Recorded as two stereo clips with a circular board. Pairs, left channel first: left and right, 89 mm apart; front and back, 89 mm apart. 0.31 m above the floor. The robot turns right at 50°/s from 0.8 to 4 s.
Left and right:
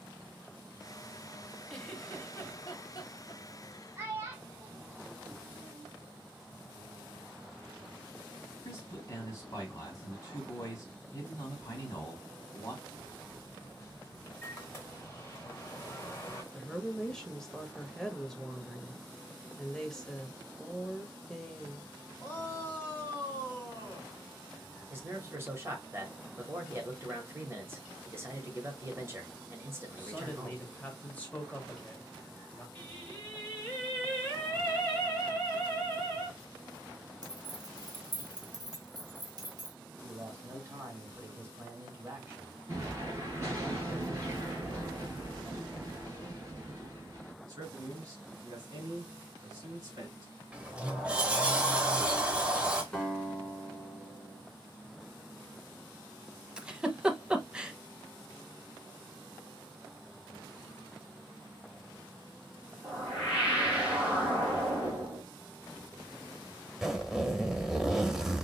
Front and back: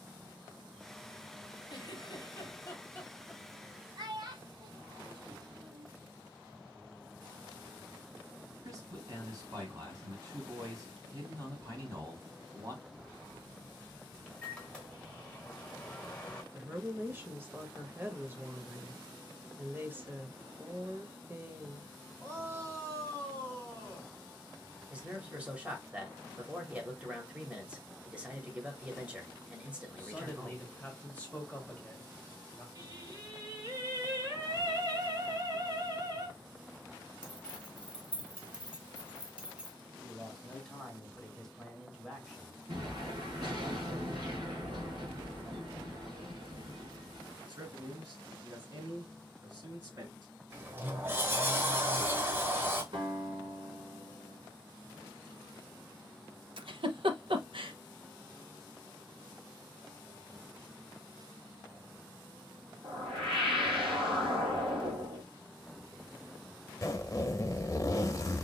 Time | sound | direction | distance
1.7 | a giggle | 5° left | 1.0 m
4.0 | a child speaking | 150° right | 1.4 m
8.6 | a man speaking | 145° left | 2 m
12.9 | a microwave | 65° left | 1.1 m
16.5 | a woman speaking | 165° left | 0.9 m
22.2 | a shout | 145° left | 2 m
24.9 | a man speaking | 115° right | 1.3 m
30.0 | a man speaking | 50° left | 1.5 m
32.8 | singing | 160° left | 2.0 m
37.2 | keys jangling | 105° right | 1.0 m
40.0 | a man speaking | 80° right | 1.7 m
42.7 | an explosion | 145° right | 2.0 m
47.4 | a man speaking | 135° right | 3 m
50.5 | a sliding door | 150° right | 1.0 m
52.9 | a guitar | 170° left | 2.0 m
56.6 | a giggle | 170° right | 0.6 m
62.8 | a whoosh | 165° right | 2.5 m
66.8 | a zipper | 10° right | 0.7 m